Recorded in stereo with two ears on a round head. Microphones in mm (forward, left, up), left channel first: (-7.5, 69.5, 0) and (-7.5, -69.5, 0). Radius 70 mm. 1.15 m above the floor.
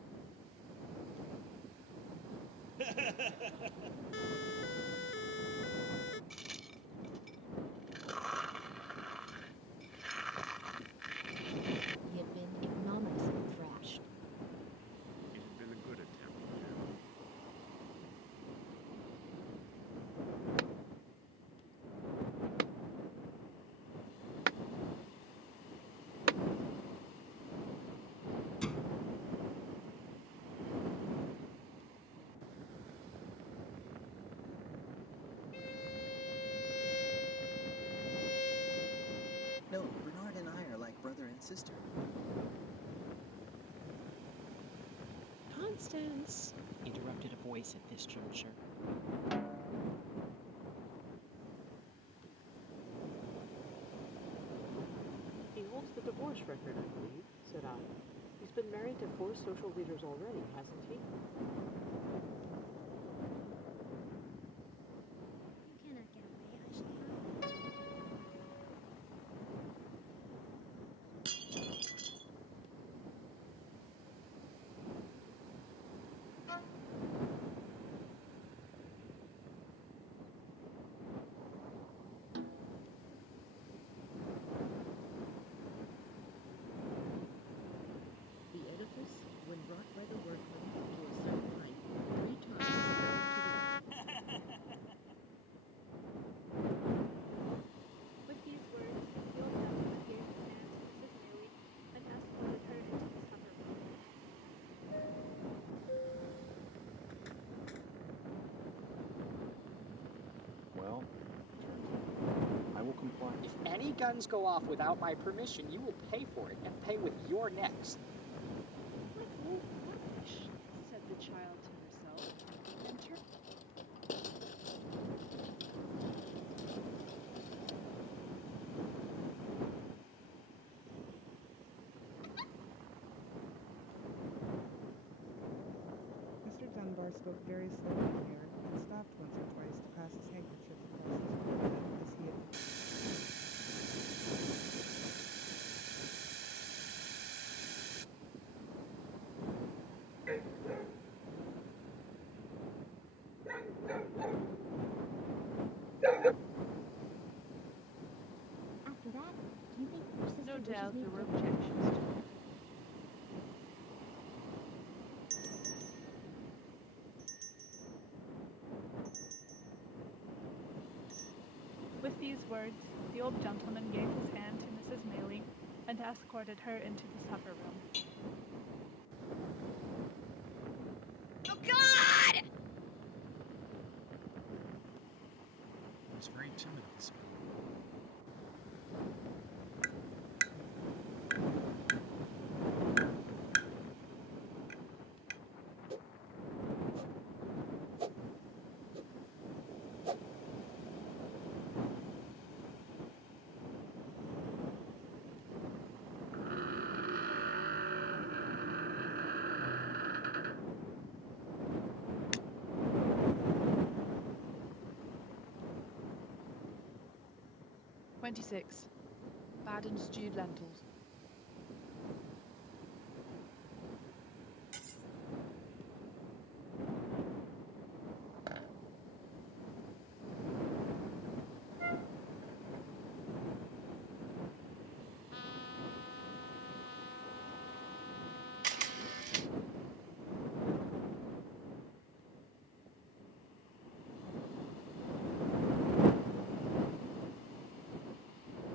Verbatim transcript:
You've been ignominiously thrashed. It's been a good attempt, yeah. No, Bernard and I are like brother and sister. Constance, interrupted a voice at this juncture. He holds the divorce record, I believe, said I. He's been married to four social leaders already, hasn't he? You cannot get away. I shall not. The edifice, when brought by the workmen to a certain height, three times fell to the With these words, the old gentleman gave his hand to Missus Newey and escorted her into the supper room. Well, I will comply. If any guns go off without my permission, you will pay for it, and pay with your necks. What old rubbish, said the child to herself, and turned. Mister Dunbar spoke very slowly here, and stopped once or twice to pass his handkerchief across his forehead as he had... After that, do you think your sister No doubt there were objections to it. With these words, the old gentleman gave his hand to Missus Maylie and escorted her into the supper room. Oh, God! He was very timid at the spoon. twenty-six. Bad and stewed lentils.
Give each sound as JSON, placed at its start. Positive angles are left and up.
{"t": 2.8, "sound": "laughter", "side_deg": -55}
{"t": 4.1, "sound": "a siren", "side_deg": 90}
{"t": 6.3, "sound": "a crack", "side_deg": 0}
{"t": 12.1, "sound": "a woman speaking", "side_deg": -45}
{"t": 15.3, "sound": "a man speaking", "side_deg": -85}
{"t": 20.6, "sound": "a clap", "side_deg": -65}
{"t": 28.6, "sound": "a thud", "side_deg": 5}
{"t": 35.5, "sound": "a violin", "side_deg": 55}
{"t": 39.7, "sound": "a man speaking", "side_deg": 25}
{"t": 45.5, "sound": "a woman speaking", "side_deg": -40}
{"t": 49.3, "sound": "a snare drum", "side_deg": 0}
{"t": 55.5, "sound": "a woman speaking", "side_deg": 10}
{"t": 65.6, "sound": "a woman speaking", "side_deg": 55}
{"t": 67.4, "sound": "a piano", "side_deg": 60}
{"t": 71.2, "sound": "dishes clattering", "side_deg": -35}
{"t": 76.5, "sound": "a violin", "side_deg": 20}
{"t": 82.3, "sound": "a snare drum", "side_deg": -75}
{"t": 88.5, "sound": "a woman speaking", "side_deg": 30}
{"t": 92.6, "sound": "a trumpet", "side_deg": 75}
{"t": 93.9, "sound": "laughter", "side_deg": 15}
{"t": 98.3, "sound": "a woman speaking", "side_deg": -75}
{"t": 104.9, "sound": "a chime", "side_deg": 80}
{"t": 110.7, "sound": "a man speaking", "side_deg": -35}
{"t": 113.4, "sound": "a man speaking", "side_deg": -30}
{"t": 119.2, "sound": "a woman speaking", "side_deg": -55}
{"t": 122.2, "sound": "a drawer", "side_deg": 55}
{"t": 132.2, "sound": "a giggle", "side_deg": 30}
{"t": 136.4, "sound": "a woman speaking", "side_deg": -50}
{"t": 142.5, "sound": "a hiss", "side_deg": -70}
{"t": 150.3, "sound": "a dog barking", "side_deg": -10}
{"t": 158.8, "sound": "a woman speaking", "side_deg": -25}
{"t": 160.4, "sound": "a woman speaking", "side_deg": 0}
{"t": 165.3, "sound": "a doorbell", "side_deg": -70}
{"t": 172.0, "sound": "a woman speaking", "side_deg": -10}
{"t": 177.9, "sound": "hammering", "side_deg": 50}
{"t": 181.5, "sound": "a shout", "side_deg": 65}
{"t": 186.1, "sound": "a man speaking", "side_deg": -85}
{"t": 189.8, "sound": "tapping", "side_deg": -65}
{"t": 195.9, "sound": "a whoosh", "side_deg": -35}
{"t": 206.3, "sound": "a squeak", "side_deg": -60}
{"t": 212.3, "sound": "breaking glass", "side_deg": 80}
{"t": 218.2, "sound": "a woman speaking", "side_deg": 5}
{"t": 224.7, "sound": "cutlery clinking", "side_deg": -55}
{"t": 228.5, "sound": "a dropped coin", "side_deg": -30}
{"t": 231.8, "sound": "a flute", "side_deg": -70}
{"t": 235.3, "sound": "a trumpet", "side_deg": 70}
{"t": 238.6, "sound": "a camera shutter", "side_deg": -50}